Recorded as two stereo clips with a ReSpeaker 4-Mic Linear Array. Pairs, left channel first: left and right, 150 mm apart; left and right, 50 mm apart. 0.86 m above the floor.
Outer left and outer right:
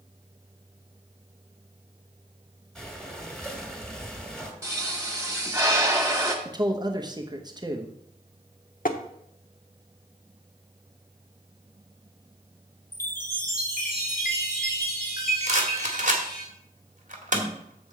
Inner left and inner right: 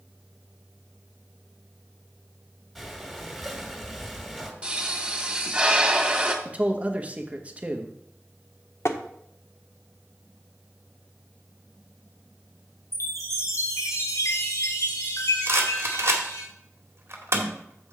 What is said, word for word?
I told other secrets too.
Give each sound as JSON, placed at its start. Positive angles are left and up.
{"t": 2.8, "sound": "breathing", "side_deg": 5, "distance_m": 1.7}
{"t": 4.6, "sound": "a pop", "side_deg": -20, "distance_m": 1.5}
{"t": 6.5, "sound": "a man speaking", "side_deg": -25, "distance_m": 1.0}
{"t": 8.8, "sound": "tapping", "side_deg": 65, "distance_m": 0.9}
{"t": 12.9, "sound": "a chime", "side_deg": 85, "distance_m": 2.0}
{"t": 15.5, "sound": "a rattle", "side_deg": -55, "distance_m": 1.7}